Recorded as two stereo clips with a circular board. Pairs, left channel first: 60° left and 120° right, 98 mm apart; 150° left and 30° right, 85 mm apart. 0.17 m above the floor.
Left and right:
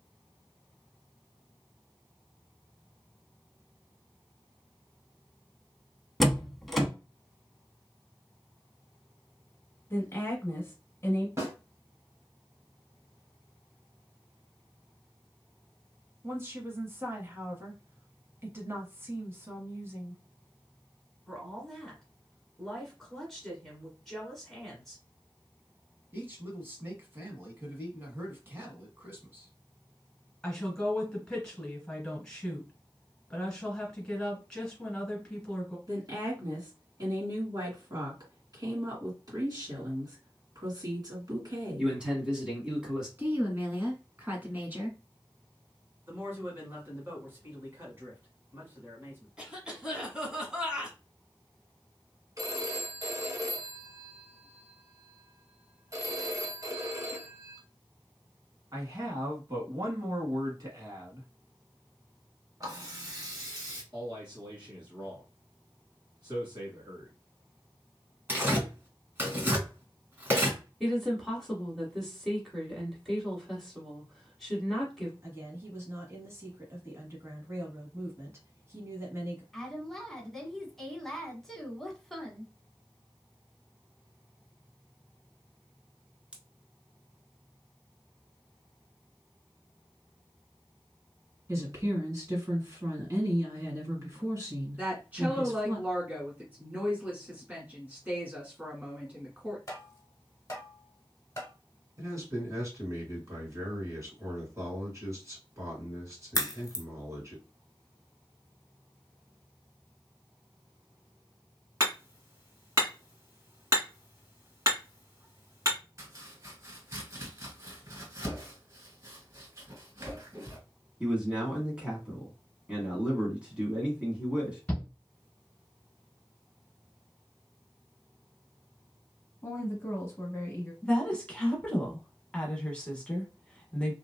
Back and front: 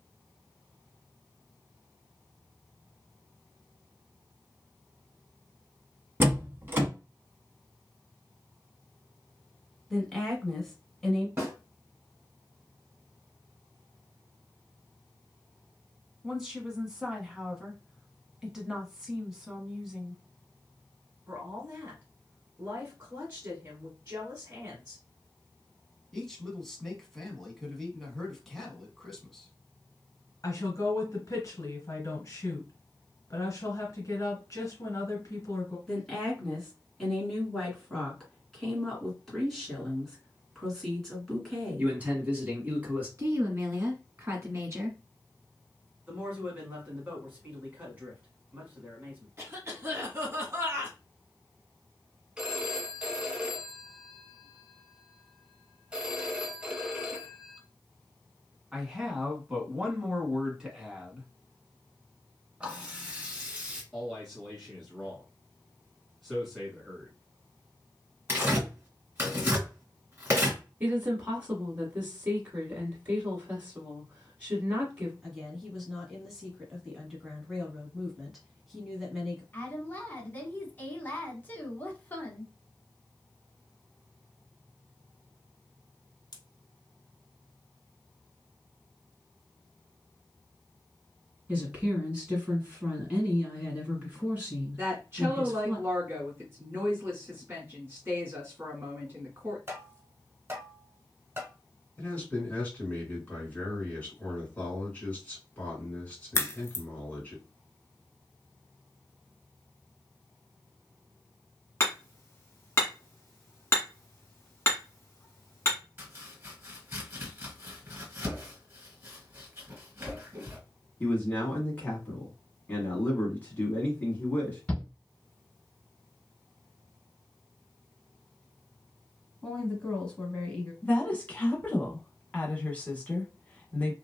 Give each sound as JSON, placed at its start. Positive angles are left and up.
{"t": 6.2, "sound": "a door slam", "azimuth_deg": -30, "distance_m": 0.7}
{"t": 9.9, "sound": "a woman speaking", "azimuth_deg": 70, "distance_m": 1.1}
{"t": 11.4, "sound": "a snare drum", "azimuth_deg": -80, "distance_m": 1.9}
{"t": 16.2, "sound": "a woman speaking", "azimuth_deg": -105, "distance_m": 1.1}
{"t": 21.3, "sound": "a woman speaking", "azimuth_deg": -30, "distance_m": 1.3}
{"t": 26.1, "sound": "a man speaking", "azimuth_deg": -125, "distance_m": 1.1}
{"t": 30.4, "sound": "a woman speaking", "azimuth_deg": 140, "distance_m": 1.6}
{"t": 35.9, "sound": "a woman speaking", "azimuth_deg": -125, "distance_m": 2.0}
{"t": 41.8, "sound": "a man speaking", "azimuth_deg": -55, "distance_m": 1.0}
{"t": 43.2, "sound": "a woman speaking", "azimuth_deg": -65, "distance_m": 1.8}
{"t": 46.1, "sound": "a man speaking", "azimuth_deg": -80, "distance_m": 1.8}
{"t": 49.4, "sound": "a cough", "azimuth_deg": -45, "distance_m": 1.6}
{"t": 52.4, "sound": "a phone ringing", "azimuth_deg": -100, "distance_m": 0.8}
{"t": 58.7, "sound": "a man speaking", "azimuth_deg": -110, "distance_m": 1.3}
{"t": 62.6, "sound": "a running tap", "azimuth_deg": -100, "distance_m": 1.2}
{"t": 63.9, "sound": "a man speaking", "azimuth_deg": -125, "distance_m": 1.8}
{"t": 68.3, "sound": "tearing paper", "azimuth_deg": -70, "distance_m": 2.0}
{"t": 70.8, "sound": "a woman speaking", "azimuth_deg": -30, "distance_m": 1.2}
{"t": 75.2, "sound": "a woman speaking", "azimuth_deg": -115, "distance_m": 1.3}
{"t": 79.5, "sound": "a woman speaking", "azimuth_deg": 140, "distance_m": 1.0}
{"t": 86.3, "sound": "a pop", "azimuth_deg": 165, "distance_m": 0.9}
{"t": 91.5, "sound": "a woman speaking", "azimuth_deg": -95, "distance_m": 2.0}
{"t": 94.8, "sound": "a woman speaking", "azimuth_deg": -60, "distance_m": 2.0}
{"t": 99.7, "sound": "tapping", "azimuth_deg": 15, "distance_m": 1.2}
{"t": 102.0, "sound": "a man speaking", "azimuth_deg": -150, "distance_m": 2.0}
{"t": 106.3, "sound": "a crack", "azimuth_deg": 105, "distance_m": 0.6}
{"t": 111.8, "sound": "hammering", "azimuth_deg": -165, "distance_m": 2.0}
{"t": 116.0, "sound": "chopping", "azimuth_deg": -85, "distance_m": 2.0}
{"t": 121.0, "sound": "a man speaking", "azimuth_deg": 180, "distance_m": 1.2}
{"t": 124.7, "sound": "a shout", "azimuth_deg": 105, "distance_m": 1.1}
{"t": 129.4, "sound": "a woman speaking", "azimuth_deg": 85, "distance_m": 1.2}
{"t": 130.8, "sound": "a woman speaking", "azimuth_deg": 115, "distance_m": 1.0}